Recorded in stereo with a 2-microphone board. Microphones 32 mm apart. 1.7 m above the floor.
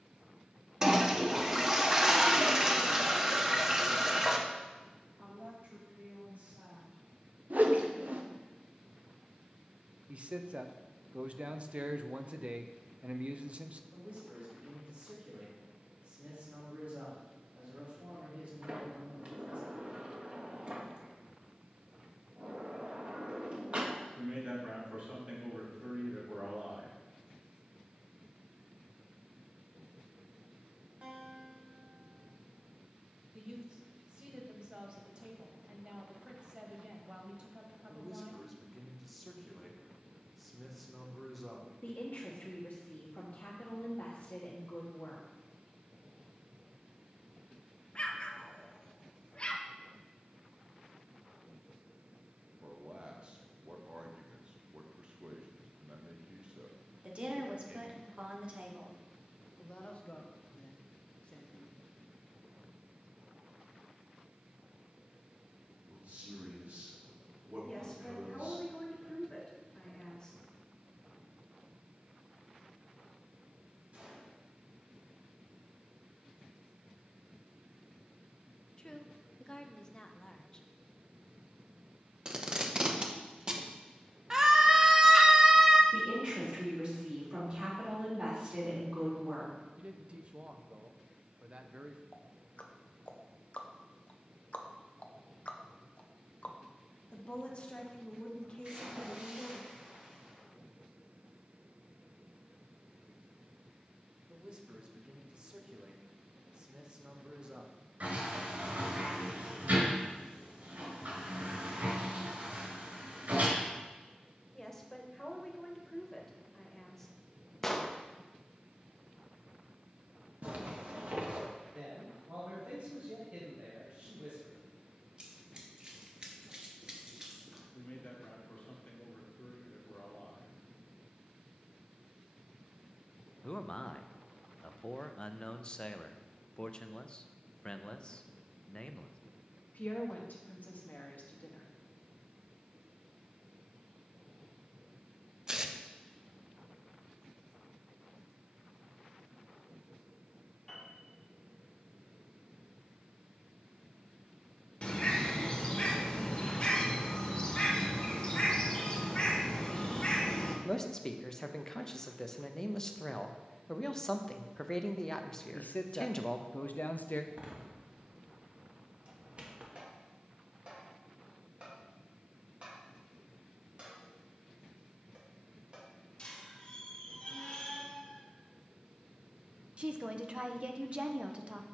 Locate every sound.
0.8 s a toilet flushing: 20° right (ahead or behind), 1.0 m
5.2 s a woman speaking: 80° right, 4 m
7.5 s a whoosh: 65° right (ahead or behind), 0.7 m
10.1 s a man speaking: 40° right (ahead or behind), 0.6 m
13.9 s a man speaking: 60° right (ahead or behind), 3 m
18.6 s a sliding door: 45° right (ahead or behind), 1.4 m
24.1 s a man speaking: 55° right (ahead or behind), 3.5 m
31.0 s a guitar: 45° right (ahead or behind), 1.8 m
33.3 s a woman speaking: 35° right (ahead or behind), 1.7 m
37.9 s a man speaking: 5° right (ahead or behind), 1.5 m
41.8 s a woman speaking: 70° left (ahead or behind), 1.3 m
48.0 s an explosion: 35° left (ahead or behind), 0.7 m
52.6 s a man speaking: 40° right (ahead or behind), 1.0 m
57.0 s a woman speaking: 45° right (ahead or behind), 1.4 m
59.6 s a man speaking: 40° left (ahead or behind), 1.0 m
65.9 s a man speaking: 85° right, 4 m
67.6 s a woman speaking: 20° left (ahead or behind), 3 m
73.9 s a gunshot: 65° right (ahead or behind), 4 m
78.8 s a woman speaking: 25° left (ahead or behind), 0.7 m
82.2 s tape being pulled: 25° right (ahead or behind), 0.9 m
84.3 s a scream: 20° right (ahead or behind), 0.7 m
85.9 s a woman speaking: 40° right (ahead or behind), 3.5 m
89.8 s a man speaking: 40° right (ahead or behind), 0.7 m
92.1 s ticking: 50° left (ahead or behind), 0.7 m
97.1 s a woman speaking: 40° left (ahead or behind), 1.4 m
98.6 s a splash: 50° right (ahead or behind), 4 m
104.3 s a man speaking: 35° right (ahead or behind), 1.2 m
108.0 s a sliding door: 65° right (ahead or behind), 4.5 m
114.5 s a woman speaking: 15° left (ahead or behind), 1.2 m
117.6 s an explosion: 15° left (ahead or behind), 0.8 m
120.4 s a zipper: 65° right (ahead or behind), 1.3 m
121.7 s a man speaking: 55° right (ahead or behind), 2.5 m
125.2 s running footsteps: 30° right (ahead or behind), 2.5 m; by 127.6 s 15° right (ahead or behind), 2 m
127.7 s a man speaking: 55° left (ahead or behind), 1.6 m
133.4 s a man speaking: 35° left (ahead or behind), 0.5 m
139.7 s a woman speaking: 75° left (ahead or behind), 1.3 m
145.5 s tearing paper: 25° right (ahead or behind), 0.6 m
150.7 s a piano: 10° left (ahead or behind), 3.5 m
154.8 s a bird: 40° left (ahead or behind), 1.4 m
160.7 s a man speaking: 20° left (ahead or behind), 0.6 m
165.5 s a man speaking: 75° left (ahead or behind), 0.6 m
167.3 s a door slam: 50° right (ahead or behind), 1.3 m
169.8 s tapping: 45° right (ahead or behind), 2.0 m
176.2 s a squeak: 35° left (ahead or behind), 1.5 m
179.8 s a woman speaking: 40° right (ahead or behind), 0.8 m